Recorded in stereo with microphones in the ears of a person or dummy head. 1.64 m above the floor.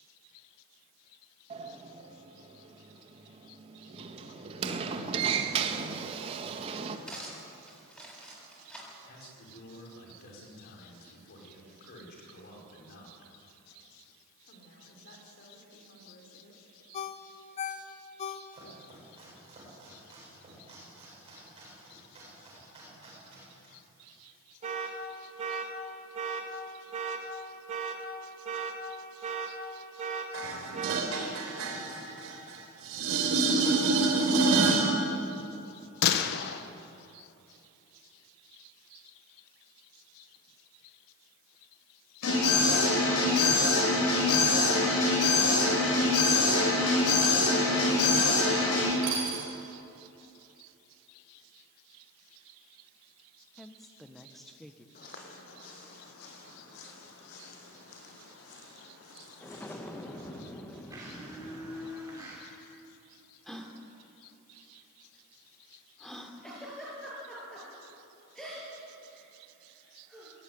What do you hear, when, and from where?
1.5 s a sliding door: 30° right (ahead or behind), 1.8 m
7.1 s cutlery clinking: 5° left (ahead or behind), 7.5 m
9.1 s a man speaking: 45° left (ahead or behind), 5.5 m
14.5 s a woman speaking: 45° left (ahead or behind), 4.5 m
16.9 s a ringtone: 30° left (ahead or behind), 1.1 m
18.5 s chopping: 30° right (ahead or behind), 8 m
24.6 s an alarm: 40° right (ahead or behind), 2.5 m
30.3 s dishes clattering: 80° right, 4 m
36.0 s a gunshot: 65° left (ahead or behind), 1.5 m
42.2 s an alarm: 80° left, 8.5 m
49.0 s a dropped coin: 45° right (ahead or behind), 5 m
53.6 s a woman speaking: 5° right (ahead or behind), 1.1 m
55.0 s footsteps: 50° left (ahead or behind), 4 m; by 60.4 s 65° left (ahead or behind), 7 m
59.4 s an explosion: 10° left (ahead or behind), 1.5 m
60.9 s a blender: 20° right (ahead or behind), 6 m
63.5 s a gasp: centre (ahead or behind), 2.5 m
66.4 s a giggle: centre (ahead or behind), 6 m